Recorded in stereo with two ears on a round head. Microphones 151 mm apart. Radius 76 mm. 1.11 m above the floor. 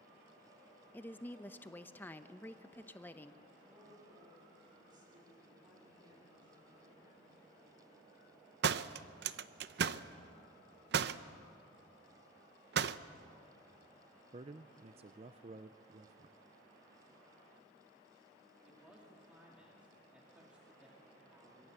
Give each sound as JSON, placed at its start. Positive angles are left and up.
{"t": 0.9, "sound": "a woman speaking", "side_deg": 10, "distance_m": 0.8}
{"t": 3.6, "sound": "a woman speaking", "side_deg": -25, "distance_m": 8.5}
{"t": 8.6, "sound": "a door slam", "side_deg": -65, "distance_m": 0.7}
{"t": 14.3, "sound": "a man speaking", "side_deg": -35, "distance_m": 0.6}
{"t": 18.6, "sound": "a man speaking", "side_deg": -10, "distance_m": 2.5}